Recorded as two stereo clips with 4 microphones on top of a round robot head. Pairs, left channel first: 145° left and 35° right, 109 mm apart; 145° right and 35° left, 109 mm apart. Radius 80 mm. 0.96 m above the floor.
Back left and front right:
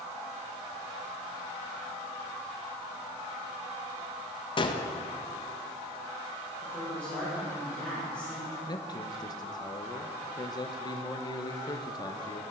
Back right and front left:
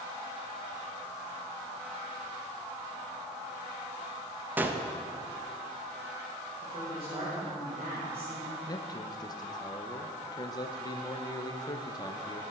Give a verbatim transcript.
Neptune's distance, however, turns out to be more nearly thirty times the Earth's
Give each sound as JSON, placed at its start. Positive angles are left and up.
{"t": 4.6, "sound": "a gunshot", "azimuth_deg": 105, "distance_m": 0.9}
{"t": 6.6, "sound": "a woman speaking", "azimuth_deg": 70, "distance_m": 4.0}
{"t": 8.7, "sound": "a man speaking", "azimuth_deg": 180, "distance_m": 0.9}